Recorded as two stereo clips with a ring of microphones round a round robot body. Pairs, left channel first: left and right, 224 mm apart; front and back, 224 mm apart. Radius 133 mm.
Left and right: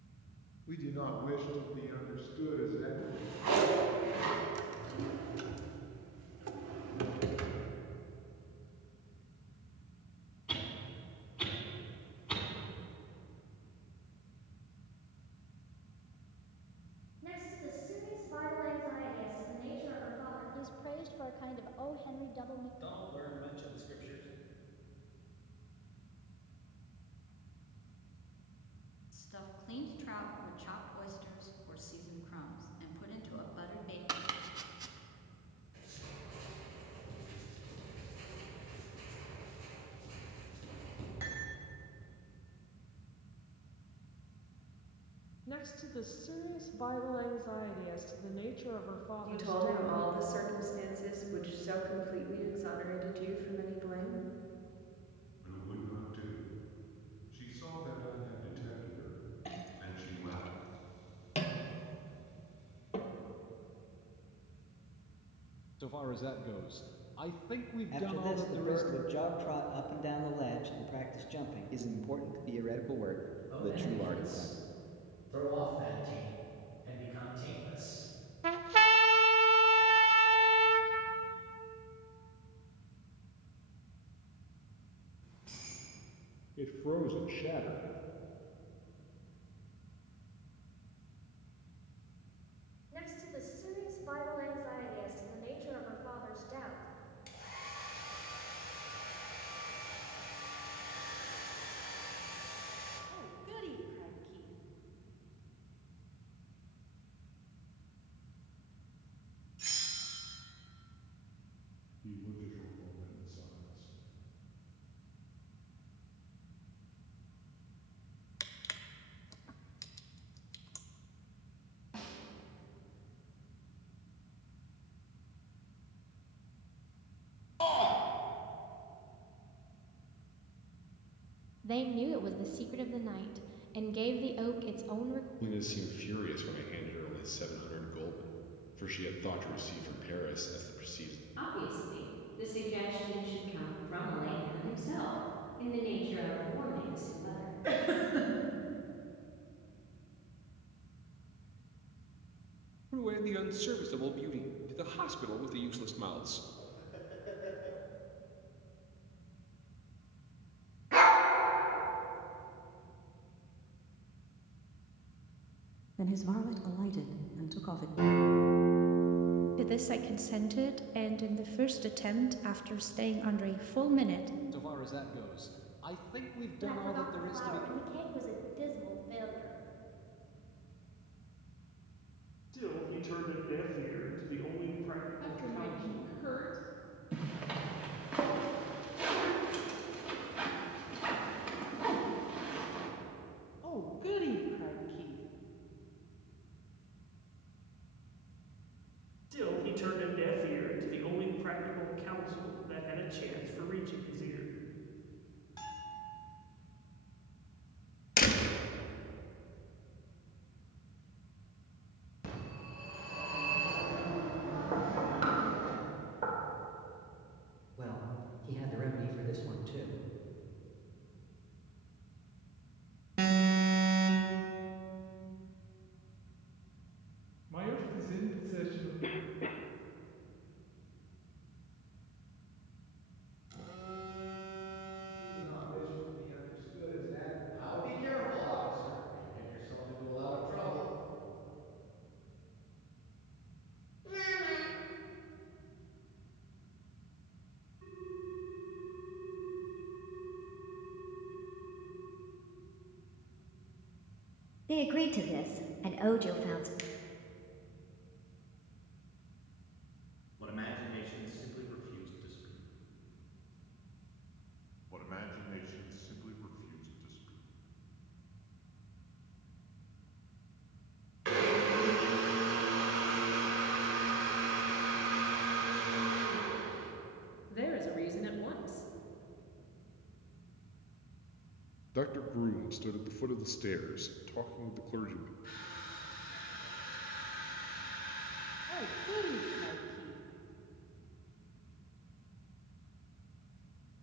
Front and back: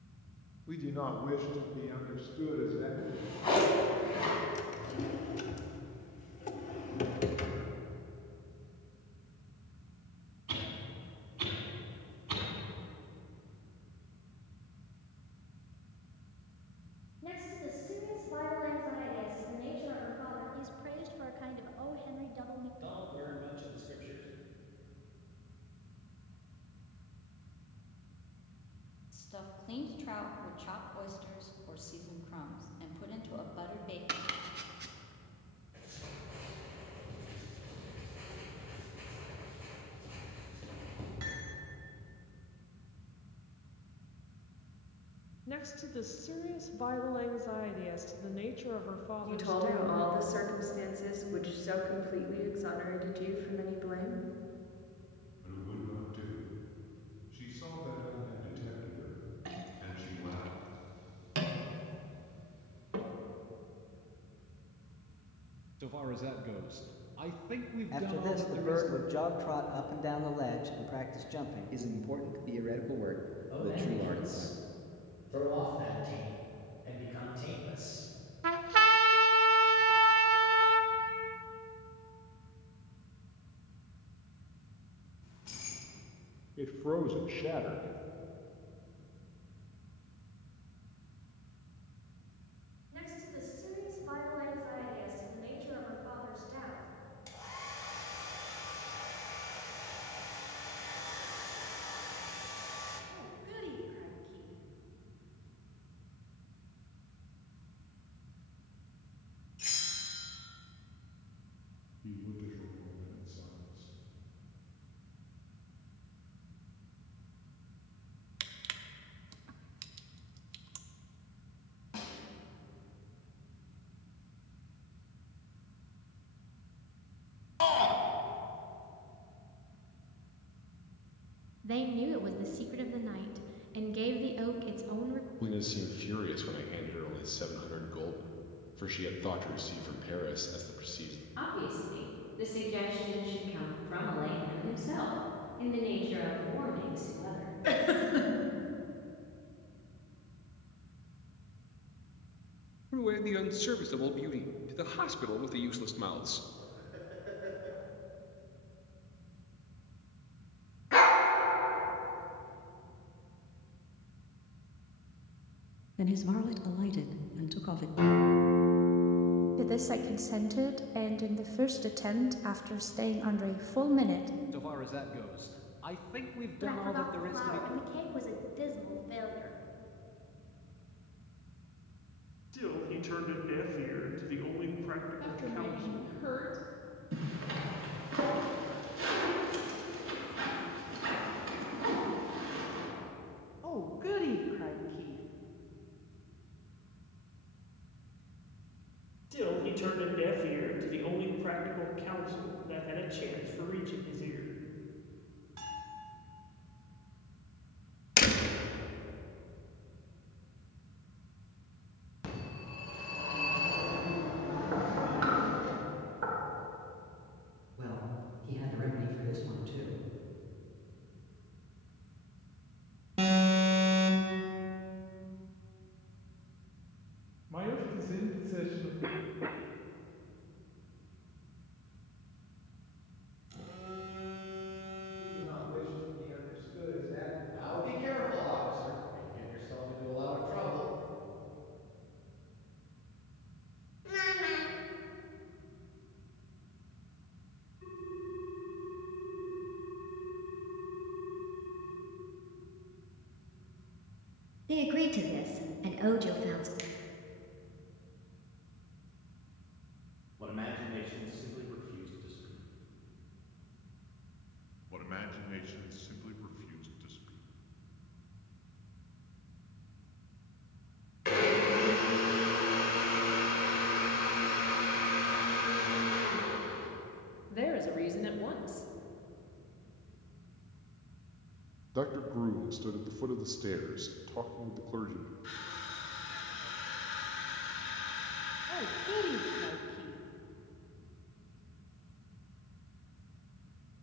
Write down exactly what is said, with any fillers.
We do not wish to be understood as equals. Next to the serious vital anxiety as to the nature of her father, he is praised for a kind of O. Henry double. Don't learn much in the scriptures. Stuff cleaned trout with chopped oysters or seasoned crumbs and put into a buttered baking. Next to the serious vital anxiety as to the nature of her father's death. You told him all the circumstances which so completely exonerated you from any blame? And would not do it. She saw that I had detected her, and she laughed. So far as that goes, I think we've After done all this, that the there bird is... would jog trot up and down the ledge and practice jumping. Is important theoretical work, oh, the true art of life. Throw off that taint and become taintless. It froze and shattered. Next to the serious vital anxiety as to the nature of her father's death. Oh, goody, cried Keith. He looked at her a moment in silence. They knew it was the secret of the night, and gave the oak its own request. Lena seemed furious when I handed her only seven hundred gulden, for she had thought to receive from Paris as the proceeds. Obviously, the suggestion should come from Alehan himself, in the nature of warnings to others. Put away the unserviceable beauty, to the hospital with the useless mouths. Then his varlet alighted and took off it. To this I consented, and in the first attempt, after staying under a full minute... So far as that goes, I think we've done all that there is to be... and the cake was a dismal failure. Still, he turned a deaf ear to the only practical After my being hurt. Oh, goody, cried Keith. Still, he turned a deaf ear to the only practical counsel that had a chance for reaching his ear. Well, he had the remedy for this one, too. Maior que dizer que seja no... We do not wish to be understood as advocates. Now be careful, officer. You'll get yourself into a lot of trouble. Mama. They agreed to this, and Ojo found... What imagination simply refused to speak. What imagination simply refused to speak. There is a reason at once. Doctor Groom stood at the foot of the stairs, talking with the clergyman. Oh, goody, cried Keith.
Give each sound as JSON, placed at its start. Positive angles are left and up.
{"t": 0.7, "sound": "a man speaking", "azimuth_deg": 85, "distance_m": 1.0}
{"t": 3.0, "sound": "a drawer", "azimuth_deg": -70, "distance_m": 3.5}
{"t": 4.5, "sound": "a drawer", "azimuth_deg": -60, "distance_m": 0.9}
{"t": 10.5, "sound": "a whoosh", "azimuth_deg": 175, "distance_m": 2.0}
{"t": 17.2, "sound": "a woman speaking", "azimuth_deg": -65, "distance_m": 2.0}
{"t": 20.5, "sound": "a woman speaking", "azimuth_deg": 160, "distance_m": 0.9}
{"t": 22.8, "sound": "a man speaking", "azimuth_deg": 125, "distance_m": 1.6}
{"t": 29.1, "sound": "a woman speaking", "azimuth_deg": 65, "distance_m": 1.1}
{"t": 34.1, "sound": "chopping", "azimuth_deg": -160, "distance_m": 0.9}
{"t": 35.7, "sound": "writing", "azimuth_deg": -100, "distance_m": 4.0}
{"t": 41.2, "sound": "cutlery clinking", "azimuth_deg": -170, "distance_m": 2.5}
{"t": 45.5, "sound": "a woman speaking", "azimuth_deg": 35, "distance_m": 0.7}
{"t": 49.2, "sound": "a woman speaking", "azimuth_deg": -35, "distance_m": 1.6}
{"t": 55.4, "sound": "a man speaking", "azimuth_deg": 60, "distance_m": 3.5}
{"t": 59.5, "sound": "a clink", "azimuth_deg": 150, "distance_m": 1.1}
{"t": 65.8, "sound": "a man speaking", "azimuth_deg": 150, "distance_m": 0.5}
{"t": 67.9, "sound": "a man speaking", "azimuth_deg": 65, "distance_m": 0.9}
{"t": 71.7, "sound": "a man speaking", "azimuth_deg": -140, "distance_m": 1.0}
{"t": 73.5, "sound": "a man speaking", "azimuth_deg": -50, "distance_m": 2.5}
{"t": 78.4, "sound": "a trumpet", "azimuth_deg": -155, "distance_m": 0.6}
{"t": 85.2, "sound": "keys jangling", "azimuth_deg": 5, "distance_m": 1.8}
{"t": 86.6, "sound": "a man speaking", "azimuth_deg": 85, "distance_m": 0.7}
{"t": 92.9, "sound": "a woman speaking", "azimuth_deg": -165, "distance_m": 3.5}
{"t": 97.3, "sound": "a hair dryer", "azimuth_deg": 70, "distance_m": 1.2}
{"t": 103.1, "sound": "a woman speaking", "azimuth_deg": -150, "distance_m": 1.5}
{"t": 109.6, "sound": "a bell", "azimuth_deg": -55, "distance_m": 2.0}
{"t": 112.0, "sound": "a man speaking", "azimuth_deg": 20, "distance_m": 1.3}
{"t": 118.4, "sound": "crushing", "azimuth_deg": 165, "distance_m": 0.6}
{"t": 121.9, "sound": "a snare drum", "azimuth_deg": 5, "distance_m": 1.7}
{"t": 127.6, "sound": "a shout", "azimuth_deg": 25, "distance_m": 1.2}
{"t": 131.6, "sound": "a woman speaking", "azimuth_deg": -160, "distance_m": 0.8}
{"t": 135.4, "sound": "a man speaking", "azimuth_deg": 60, "distance_m": 0.9}
{"t": 141.4, "sound": "a woman speaking", "azimuth_deg": 35, "distance_m": 1.8}
{"t": 147.6, "sound": "a giggle", "azimuth_deg": -10, "distance_m": 1.3}
{"t": 152.9, "sound": "a man speaking", "azimuth_deg": -35, "distance_m": 0.8}
{"t": 156.6, "sound": "laughter", "azimuth_deg": 145, "distance_m": 1.5}
{"t": 160.9, "sound": "a dog barking", "azimuth_deg": -30, "distance_m": 3.5}
{"t": 166.0, "sound": "a woman speaking", "azimuth_deg": 20, "distance_m": 0.7}
{"t": 168.0, "sound": "a guitar", "azimuth_deg": 30, "distance_m": 4.0}
{"t": 169.6, "sound": "a woman speaking", "azimuth_deg": -110, "distance_m": 0.7}
{"t": 174.5, "sound": "a man speaking", "azimuth_deg": 65, "distance_m": 0.8}
{"t": 176.6, "sound": "a woman speaking", "azimuth_deg": -30, "distance_m": 1.5}
{"t": 182.5, "sound": "a man speaking", "azimuth_deg": 20, "distance_m": 1.6}
{"t": 185.2, "sound": "a woman speaking", "azimuth_deg": 50, "distance_m": 0.9}
{"t": 187.1, "sound": "a zipper", "azimuth_deg": -175, "distance_m": 1.9}
{"t": 193.6, "sound": "a woman speaking", "azimuth_deg": 65, "distance_m": 0.7}
{"t": 199.3, "sound": "a man speaking", "azimuth_deg": -60, "distance_m": 2.5}
{"t": 205.6, "sound": "a bell", "azimuth_deg": 160, "distance_m": 1.6}
{"t": 208.2, "sound": "a door slam", "azimuth_deg": 45, "distance_m": 0.6}
{"t": 212.2, "sound": "a phone ringing", "azimuth_deg": 30, "distance_m": 3.0}
{"t": 214.7, "sound": "knocking", "azimuth_deg": -150, "distance_m": 2.5}
{"t": 217.8, "sound": "a man speaking", "azimuth_deg": -165, "distance_m": 3.5}
{"t": 223.2, "sound": "an alarm", "azimuth_deg": -125, "distance_m": 1.4}
{"t": 227.5, "sound": "a man speaking", "azimuth_deg": -105, "distance_m": 1.3}
{"t": 229.0, "sound": "a cough", "azimuth_deg": 110, "distance_m": 0.6}
{"t": 233.5, "sound": "a phone buzzing", "azimuth_deg": -145, "distance_m": 0.5}
{"t": 235.2, "sound": "a man speaking", "azimuth_deg": 40, "distance_m": 4.0}
{"t": 237.5, "sound": "a man speaking", "azimuth_deg": 50, "distance_m": 4.5}
{"t": 244.1, "sound": "a child speaking", "azimuth_deg": 20, "distance_m": 1.6}
{"t": 247.8, "sound": "a ringtone", "azimuth_deg": -45, "distance_m": 3.5}
{"t": 254.7, "sound": "a woman speaking", "azimuth_deg": 170, "distance_m": 0.7}
{"t": 256.8, "sound": "a finger snap", "azimuth_deg": 130, "distance_m": 1.0}
{"t": 260.4, "sound": "a man speaking", "azimuth_deg": 100, "distance_m": 1.6}
{"t": 264.9, "sound": "a man speaking", "azimuth_deg": 15, "distance_m": 1.1}
{"t": 271.2, "sound": "a blender", "azimuth_deg": -50, "distance_m": 2.5}
{"t": 277.5, "sound": "a woman speaking", "azimuth_deg": 50, "distance_m": 1.0}
{"t": 281.9, "sound": "a man speaking", "azimuth_deg": 115, "distance_m": 0.5}
{"t": 285.4, "sound": "crushing", "azimuth_deg": 40, "distance_m": 1.0}
{"t": 288.7, "sound": "a woman speaking", "azimuth_deg": 40, "distance_m": 0.9}